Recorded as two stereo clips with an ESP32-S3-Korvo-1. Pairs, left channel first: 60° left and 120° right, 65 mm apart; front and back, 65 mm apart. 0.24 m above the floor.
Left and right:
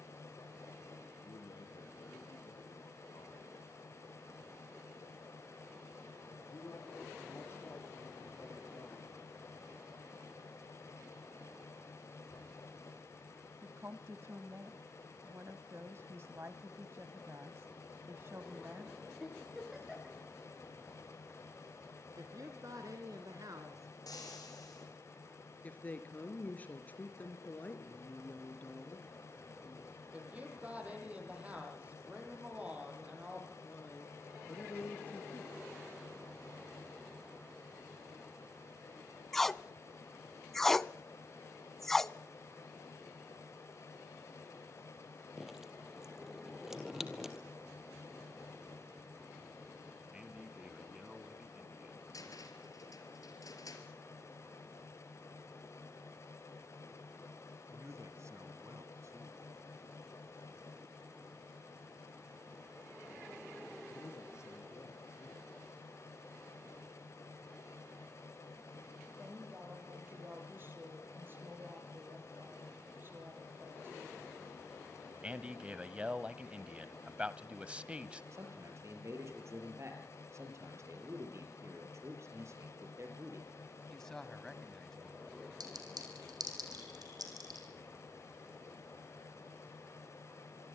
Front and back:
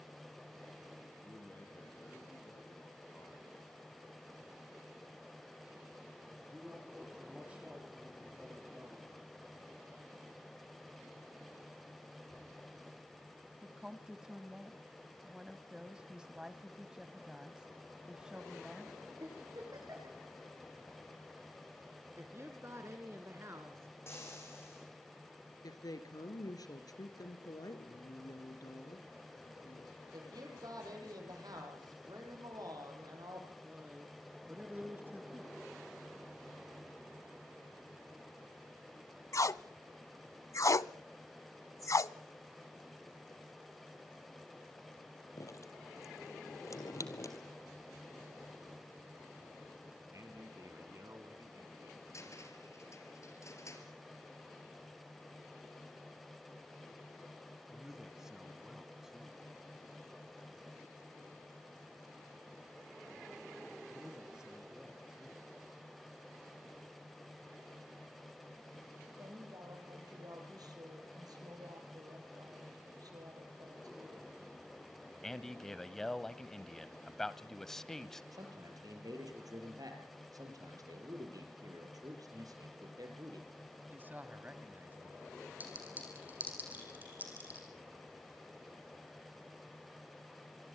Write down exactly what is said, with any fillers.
Come to torment one of those whose life will be jeopardized. It shall be that. If you've got any in the house, if they come, you shall treat them politely, you young dog. If you've got any in the house, bring them along, and I'll play whatever you prefer. Andy gave a yell like an Indian, about to do a stage. Sometimes the invaders were driven back. Sometimes they eluded the Imperial troops and escaped with their booty. He saw her recognize him.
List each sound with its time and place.
1.2 s a man speaking: 65° left, 6.5 m
6.4 s a man speaking: 110° left, 10 m
12.1 s a child speaking: 115° left, 7 m
13.6 s a woman speaking: 110° right, 1.2 m
19.2 s a giggle: 150° left, 9 m
22.2 s a woman speaking: 135° right, 2.5 m
24.1 s frying: 50° left, 6.5 m
25.6 s a woman speaking: 5° right, 3 m
30.1 s a woman speaking: 170° left, 8.5 m
33.6 s a man speaking: 120° left, 3 m
39.3 s tape being pulled: 25° right, 0.6 m
45.4 s dripping: 35° right, 1.9 m
50.1 s a man speaking: 170° left, 2 m
52.1 s a cupboard door: 40° left, 4.5 m
57.7 s a man speaking: 100° right, 1.9 m
63.9 s a man speaking: 100° left, 5 m
69.2 s a woman speaking: 175° right, 6.5 m
75.2 s a man speaking: 75° right, 1.1 m
78.3 s a man speaking: 165° right, 6.5 m
83.9 s a man speaking: 135° left, 1.6 m
85.6 s a clink: 115° right, 6 m